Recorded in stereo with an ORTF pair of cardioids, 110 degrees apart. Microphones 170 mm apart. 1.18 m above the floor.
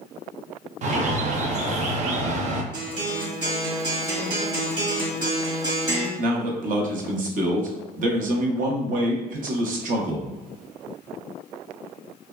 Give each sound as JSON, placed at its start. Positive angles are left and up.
{"t": 0.8, "sound": "a bird", "azimuth_deg": -45, "distance_m": 0.5}
{"t": 2.7, "sound": "a guitar", "azimuth_deg": -25, "distance_m": 1.4}
{"t": 6.2, "sound": "a man speaking", "azimuth_deg": -50, "distance_m": 0.8}